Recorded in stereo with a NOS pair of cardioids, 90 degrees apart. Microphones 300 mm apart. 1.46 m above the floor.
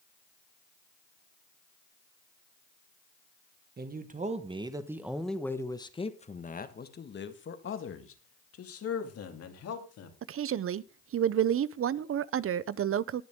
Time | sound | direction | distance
3.8 | a man speaking | 35° right | 1.5 m
10.2 | a woman speaking | 50° right | 0.6 m